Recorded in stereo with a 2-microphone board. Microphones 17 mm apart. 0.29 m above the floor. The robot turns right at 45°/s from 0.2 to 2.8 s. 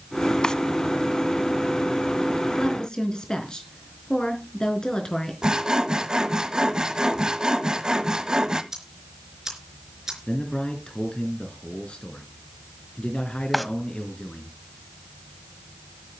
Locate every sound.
0.4 s a drawer: 40° left (ahead or behind), 0.9 m; by 0.6 s 45° left (ahead or behind), 0.9 m
2.5 s a woman speaking: 55° left (ahead or behind), 4 m; by 5.3 s 45° left (ahead or behind), 4 m
5.4 s sawing: 40° right (ahead or behind), 1.3 m
8.7 s ticking: 30° right (ahead or behind), 4 m
10.3 s a man speaking: 65° left (ahead or behind), 3.5 m
13.5 s a drawer: centre (ahead or behind), 1.1 m